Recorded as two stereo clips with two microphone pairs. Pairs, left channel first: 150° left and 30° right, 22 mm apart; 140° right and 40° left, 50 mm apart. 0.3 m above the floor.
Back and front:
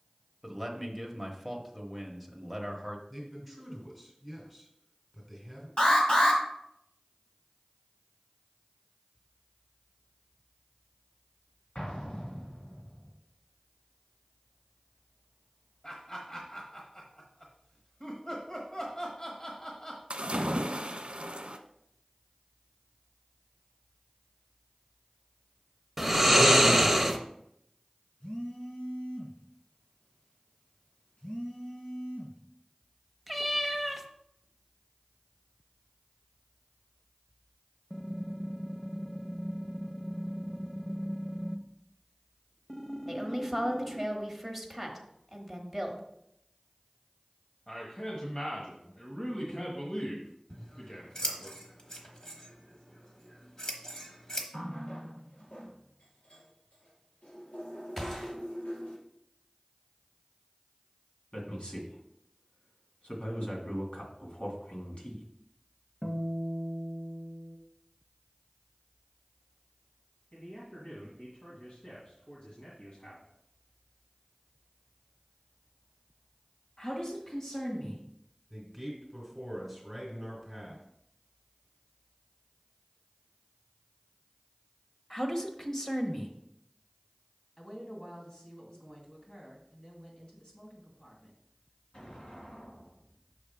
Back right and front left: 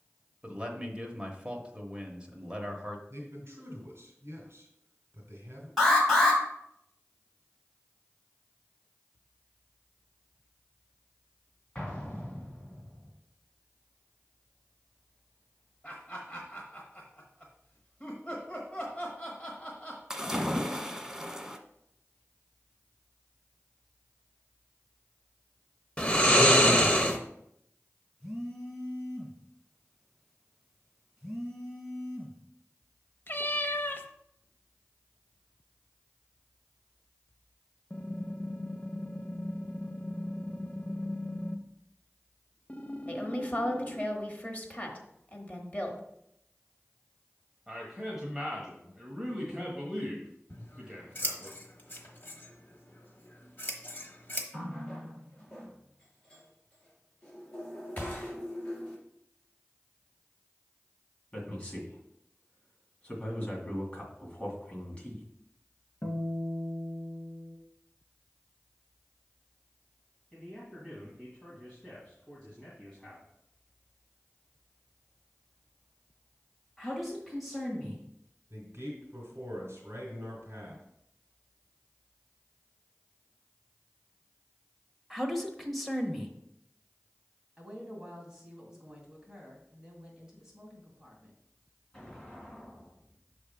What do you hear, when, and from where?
0.4 s a man speaking: 75° left, 1.0 m
3.1 s a man speaking: 70° left, 2.5 m
5.8 s an alarm: 135° left, 2 m
11.8 s an explosion: 155° left, 2 m
15.8 s laughter: 170° left, 1.1 m
20.1 s a splash: 40° right, 0.6 m
26.0 s snoring: 125° right, 0.7 m
28.2 s a phone buzzing: 130° left, 2.0 m
33.3 s a cat meowing: 125° right, 0.5 m
37.9 s typing on a keyboard: 150° right, 0.6 m
43.1 s a woman speaking: 125° right, 1.1 m
47.7 s a man speaking: 120° left, 1.3 m
50.5 s scissors: 165° right, 1.1 m
54.5 s a running tap: 150° left, 3.5 m
58.0 s a gunshot: 155° right, 1.8 m
61.3 s a man speaking: 160° left, 2 m
66.0 s a guitar: 165° right, 1.6 m
70.3 s a man speaking: 145° left, 2 m
76.8 s a man speaking: 135° left, 1.5 m
78.5 s a man speaking: 70° left, 2 m
85.1 s a man speaking: 135° left, 1.0 m
87.6 s a woman speaking: 115° left, 2.5 m
91.9 s an explosion: 145° left, 3.5 m